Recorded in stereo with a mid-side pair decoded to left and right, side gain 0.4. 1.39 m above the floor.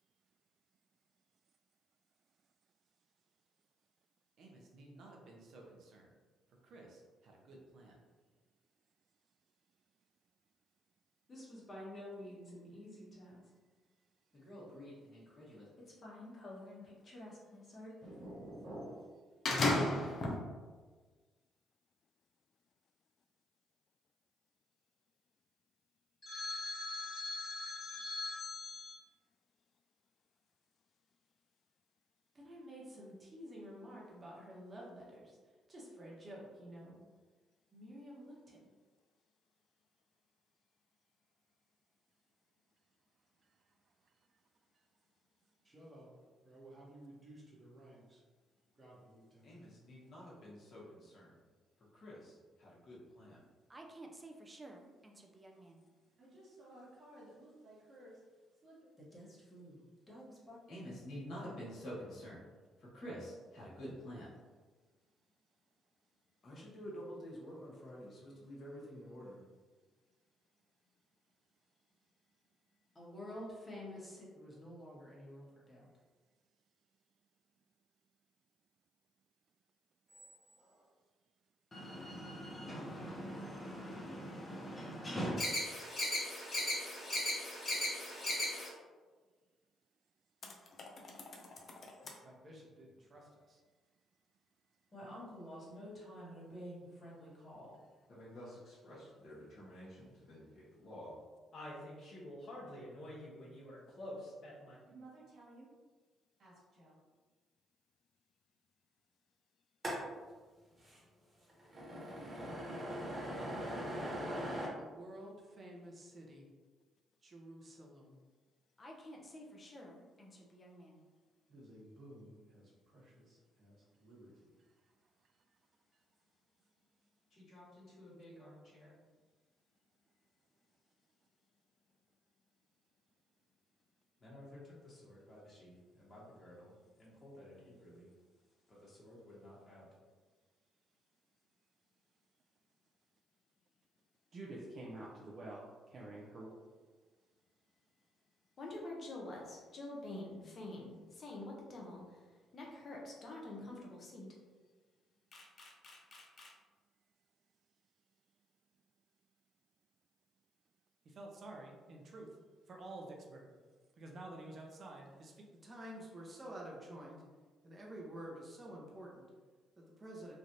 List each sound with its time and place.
4.4 s a man speaking: 65° right, 0.7 m
11.3 s a woman speaking: 35° left, 1.6 m
14.3 s a man speaking: 45° left, 1.3 m
15.8 s a woman speaking: 50° left, 1.3 m
18.0 s knocking: 60° right, 1.8 m
19.4 s a door slam: 55° left, 0.6 m
26.2 s a phone ringing: 45° left, 1.0 m
32.4 s a woman speaking: 30° right, 1.1 m
45.6 s a man speaking: 25° right, 1.0 m
49.4 s a man speaking: 50° left, 1.2 m
53.7 s a woman speaking: 20° right, 0.5 m
56.2 s a woman speaking: 40° right, 1.1 m
59.0 s a woman speaking: 20° left, 1.2 m
60.7 s a man speaking: 60° left, 1.5 m
66.4 s a man speaking: 45° left, 1.0 m
73.0 s a woman speaking: 25° left, 1.4 m
74.3 s a man speaking: 25° left, 1.3 m
80.1 s a squeak: 45° right, 1.4 m
81.7 s a door slam: 25° left, 0.9 m
85.4 s an alarm: 40° left, 1.6 m
90.4 s typing on a keyboard: 50° left, 0.5 m
92.2 s a man speaking: 40° right, 0.9 m
94.9 s a woman speaking: 35° left, 1.9 m
98.1 s a man speaking: 50° left, 1.1 m
101.5 s a woman speaking: 55° left, 1.0 m
104.9 s a woman speaking: 60° right, 1.8 m
109.8 s boiling: 30° right, 1.3 m
114.8 s a woman speaking: 40° right, 0.7 m
118.8 s a woman speaking: 35° left, 0.8 m
121.5 s a man speaking: 60° right, 1.3 m
127.3 s a woman speaking: 50° left, 1.6 m
134.2 s a man speaking: 30° left, 1.6 m
144.3 s a woman speaking: 45° right, 0.6 m
148.6 s a woman speaking: 50° left, 0.8 m
155.3 s a camera shutter: 55° left, 0.6 m
161.1 s a man speaking: 55° right, 0.6 m
165.5 s a man speaking: 30° right, 0.8 m